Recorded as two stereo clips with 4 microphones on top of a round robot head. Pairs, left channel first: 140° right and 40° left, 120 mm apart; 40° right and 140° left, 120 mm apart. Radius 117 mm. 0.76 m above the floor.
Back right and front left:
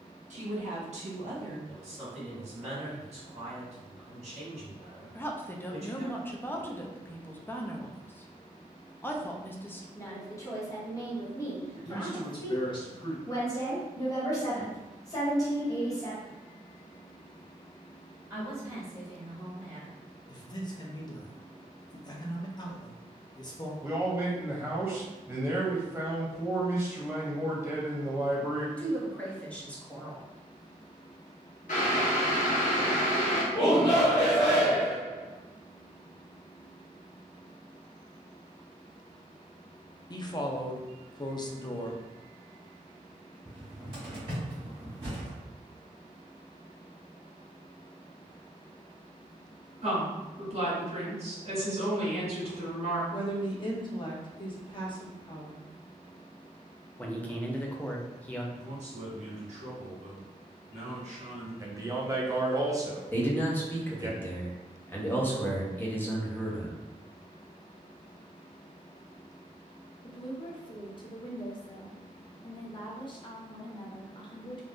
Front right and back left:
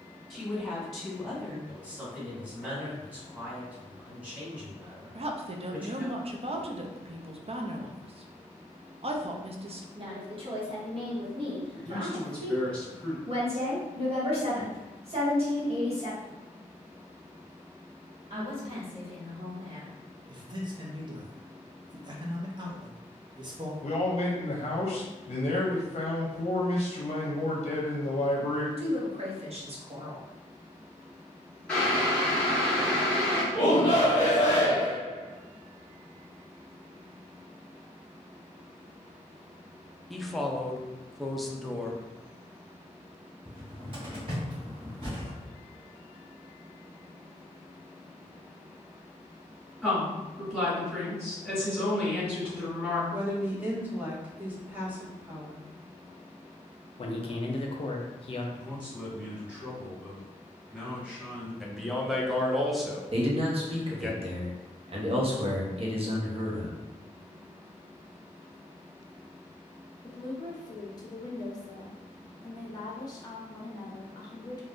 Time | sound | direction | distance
0.3 | a woman speaking | 50° left | 1.3 m
1.7 | a man speaking | 65° left | 1.8 m
5.2 | a woman speaking | 150° left | 0.6 m
9.9 | a woman speaking | 165° left | 1.2 m
11.7 | a man speaking | 120° right | 1.1 m
13.3 | a woman speaking | 160° left | 1.3 m
18.3 | a woman speaking | 105° left | 2.0 m
20.3 | a man speaking | straight behind | 0.7 m
23.8 | a man speaking | 35° right | 0.7 m
28.8 | a woman speaking | 145° left | 1.0 m
31.7 | boiling | 120° right | 0.7 m
33.5 | a shout | 75° right | 0.9 m
40.1 | a woman speaking | 130° right | 0.6 m
43.5 | a cupboard door | 95° left | 1.8 m
49.8 | a woman speaking | 60° left | 2.0 m
53.1 | a woman speaking | 150° right | 1.1 m
57.0 | a man speaking | 65° right | 0.6 m
58.5 | a man speaking | 60° left | 1.7 m
61.6 | a man speaking | 50° left | 0.8 m
63.1 | a man speaking | 150° left | 0.9 m
70.0 | a woman speaking | 95° right | 0.8 m